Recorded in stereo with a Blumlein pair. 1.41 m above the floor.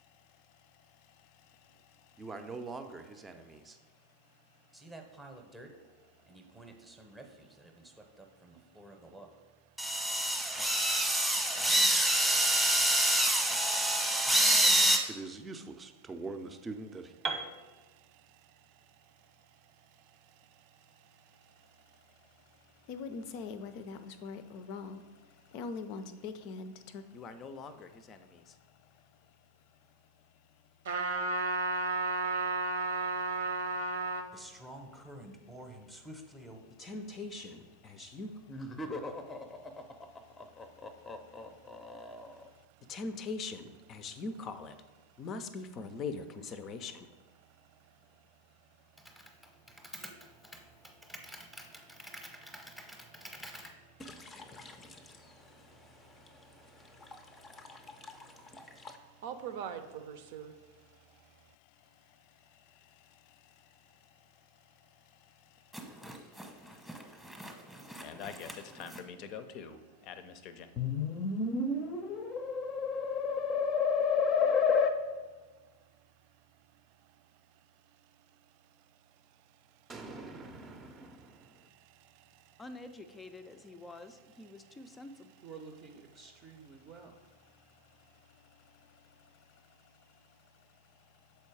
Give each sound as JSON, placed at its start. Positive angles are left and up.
{"t": 2.2, "sound": "a man speaking", "azimuth_deg": -15, "distance_m": 0.7}
{"t": 4.7, "sound": "a man speaking", "azimuth_deg": -10, "distance_m": 0.9}
{"t": 9.8, "sound": "a drill", "azimuth_deg": -5, "distance_m": 1.0}
{"t": 15.1, "sound": "a man speaking", "azimuth_deg": -15, "distance_m": 0.6}
{"t": 17.2, "sound": "a piano", "azimuth_deg": -10, "distance_m": 0.9}
{"t": 22.9, "sound": "a woman speaking", "azimuth_deg": 45, "distance_m": 0.5}
{"t": 27.1, "sound": "a man speaking", "azimuth_deg": 30, "distance_m": 0.5}
{"t": 30.9, "sound": "a trumpet", "azimuth_deg": -65, "distance_m": 0.8}
{"t": 34.3, "sound": "a man speaking", "azimuth_deg": -10, "distance_m": 0.9}
{"t": 36.7, "sound": "a woman speaking", "azimuth_deg": 25, "distance_m": 0.6}
{"t": 38.5, "sound": "laughter", "azimuth_deg": 10, "distance_m": 0.7}
{"t": 42.8, "sound": "a woman speaking", "azimuth_deg": 30, "distance_m": 0.5}
{"t": 49.0, "sound": "typing on a keyboard", "azimuth_deg": 0, "distance_m": 1.0}
{"t": 54.0, "sound": "a splash", "azimuth_deg": 20, "distance_m": 0.6}
{"t": 59.2, "sound": "a woman speaking", "azimuth_deg": -50, "distance_m": 0.7}
{"t": 65.7, "sound": "a rattle", "azimuth_deg": 0, "distance_m": 1.0}
{"t": 68.0, "sound": "a man speaking", "azimuth_deg": 40, "distance_m": 0.6}
{"t": 70.8, "sound": "a whoosh", "azimuth_deg": 30, "distance_m": 0.7}
{"t": 79.9, "sound": "an explosion", "azimuth_deg": -20, "distance_m": 0.7}
{"t": 82.6, "sound": "a woman speaking", "azimuth_deg": 15, "distance_m": 0.5}
{"t": 85.4, "sound": "a woman speaking", "azimuth_deg": -30, "distance_m": 0.7}